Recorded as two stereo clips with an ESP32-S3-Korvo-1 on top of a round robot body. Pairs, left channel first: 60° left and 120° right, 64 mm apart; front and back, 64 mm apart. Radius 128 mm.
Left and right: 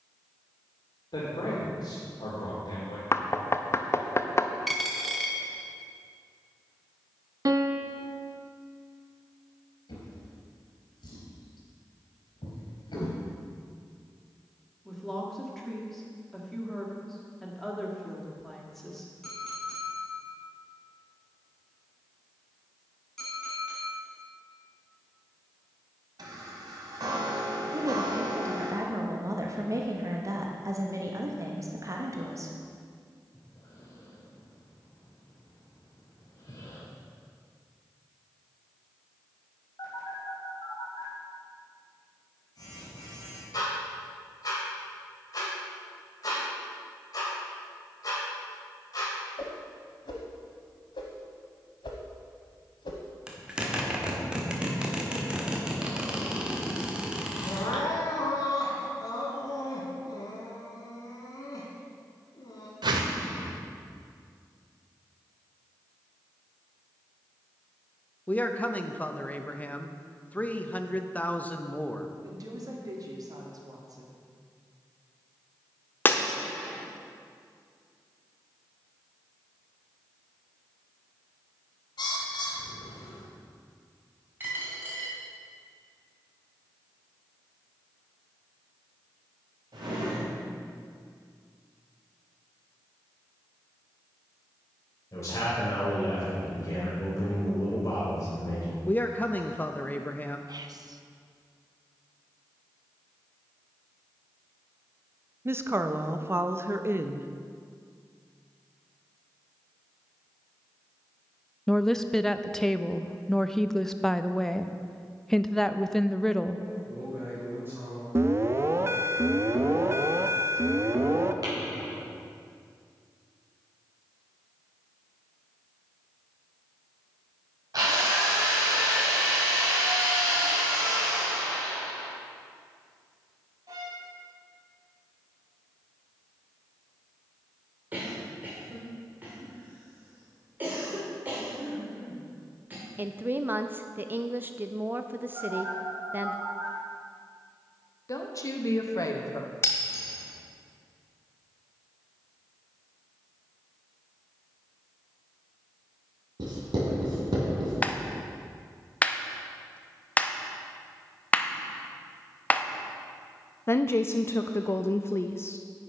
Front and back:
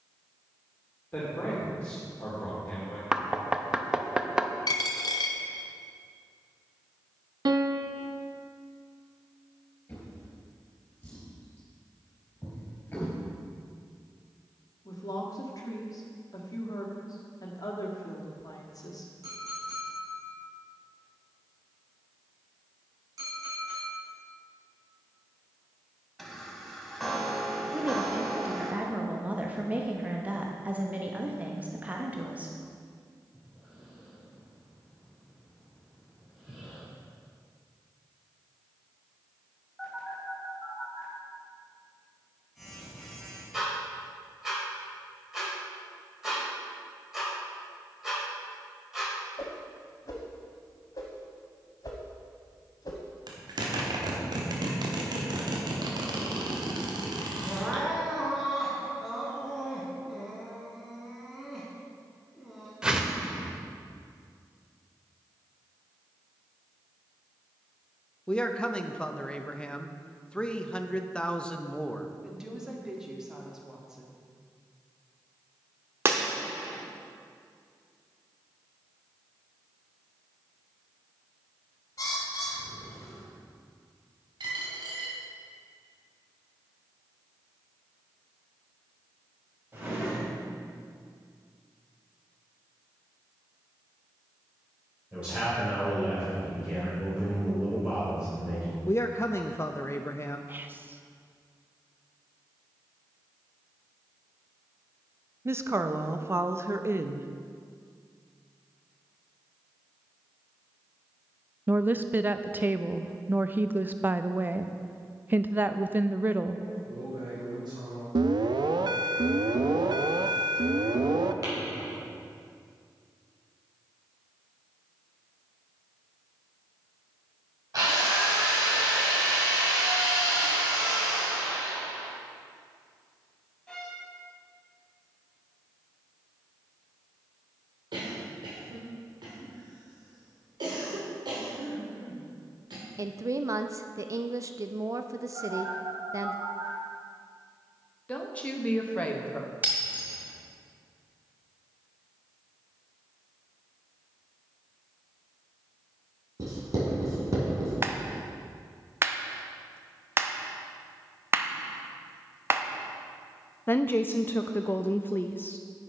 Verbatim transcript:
that brains are broken when with logs of trees, a few hurdles, and other field appliances. You need to thank her and her admirable mother for making her in that, as in many other things, a pattern to us. We are coming, Father Abraham. Three hundred thousand more. Then do as I bid you, Silas Watson. It was half an hour left, and he began opening the little bottles and making... We are coming, Father Abraham. Yes. Miss Carlyle follows her in. Nor lisped at the table, nor heedless by the way, hint that within the riddle. In three months, the English did more for the city than... Don't you be afraid of her. Then Jason took the golden fleece.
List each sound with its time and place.
1.1 s a man speaking: 70° left, 2 m
3.1 s knocking: 100° left, 0.7 m
4.7 s a dropped coin: 30° right, 0.9 m
7.5 s a piano: 155° right, 0.8 m
9.9 s a drawer: 70° left, 4 m
14.8 s a woman speaking: 25° right, 1.6 m
19.2 s a clink: 140° left, 4.5 m
26.2 s a chime: 90° right, 1.4 m
27.7 s a woman speaking: 120° right, 1.3 m
33.3 s breathing: 105° left, 3.5 m
39.8 s a phone buzzing: 90° left, 3.5 m
43.5 s ticking: 95° left, 4.5 m
49.4 s a whoosh: 45° left, 0.8 m
53.3 s a zipper: 165° left, 1.6 m
57.4 s crying: 95° left, 1.7 m
62.8 s a whoosh: 100° right, 0.9 m
68.3 s a man speaking: 50° left, 0.9 m
72.2 s a woman speaking: 100° right, 2 m
76.0 s breaking glass: 120° left, 0.8 m
82.0 s a bird: 45° left, 1.6 m
84.4 s a dropped coin: straight behind, 2.5 m
89.7 s a drawer: 120° right, 3 m
95.1 s a man speaking: 105° left, 3.5 m
98.9 s a man speaking: 10° left, 0.6 m
100.5 s whispering: 120° right, 1.0 m
105.5 s a woman speaking: 150° right, 0.8 m
111.7 s a woman speaking: 140° left, 0.5 m
116.8 s a man speaking: 175° right, 4 m
118.2 s an alarm: 175° right, 0.6 m
121.4 s tapping: 145° right, 3.5 m
127.7 s a drill: 150° right, 4.5 m
133.7 s a violin: 75° right, 0.6 m
137.9 s a cough: 175° left, 2 m
143.0 s a woman speaking: 170° right, 0.6 m
145.3 s a phone buzzing: 155° right, 4.5 m
148.1 s a woman speaking: 65° left, 1.1 m
149.6 s breaking glass: 110° left, 1.7 m
156.4 s writing: 140° right, 2.5 m
157.8 s a clap: 130° left, 0.7 m
163.7 s a woman speaking: 40° left, 0.6 m